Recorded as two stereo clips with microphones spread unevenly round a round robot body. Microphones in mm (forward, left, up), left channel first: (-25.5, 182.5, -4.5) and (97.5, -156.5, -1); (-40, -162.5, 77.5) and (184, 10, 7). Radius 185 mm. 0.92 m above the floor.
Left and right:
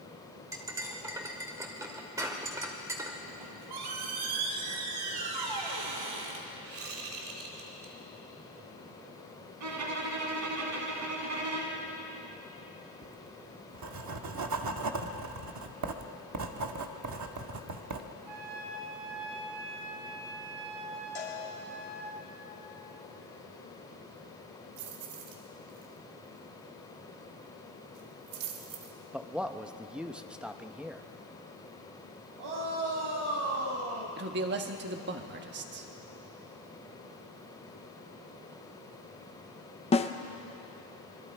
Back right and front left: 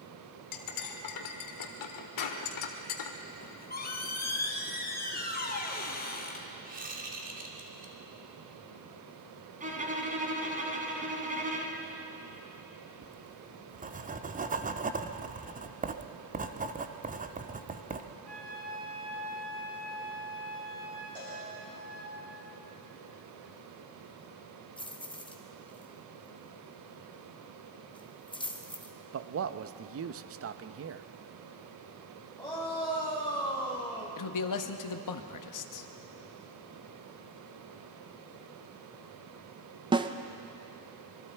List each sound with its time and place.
0.5 s cutlery clinking: 150° right, 1.5 m
3.3 s a squeak: 95° right, 3 m
6.6 s a whoosh: 20° right, 3 m
9.6 s a violin: 30° right, 3.5 m
13.0 s writing: 25° right, 1.2 m
18.2 s a flute: 60° right, 5 m
21.1 s a cowbell: 120° left, 5 m
24.8 s keys jangling: 70° right, 2 m
29.1 s a man speaking: 15° left, 0.8 m
32.4 s a shout: 65° right, 8 m
34.2 s a man speaking: 130° right, 1.4 m
39.9 s a snare drum: 55° left, 0.8 m